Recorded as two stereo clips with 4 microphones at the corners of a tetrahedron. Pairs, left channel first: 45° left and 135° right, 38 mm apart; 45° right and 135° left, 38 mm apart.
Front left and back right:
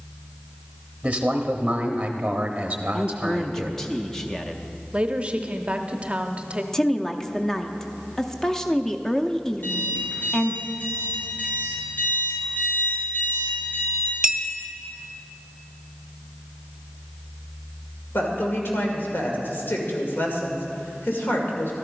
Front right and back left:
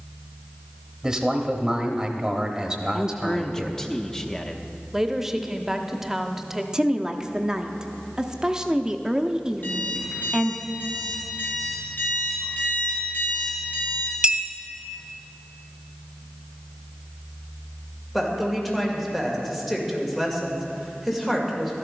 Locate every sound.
1.0 s a man speaking: 170° right, 0.8 m
2.9 s a man speaking: 10° right, 0.7 m
4.9 s a woman speaking: 155° right, 0.6 m
6.7 s a woman speaking: 100° left, 0.6 m
9.6 s an alarm clock: straight ahead, 4 m
14.2 s a clink: straight behind, 0.5 m
18.1 s a woman speaking: 45° left, 2 m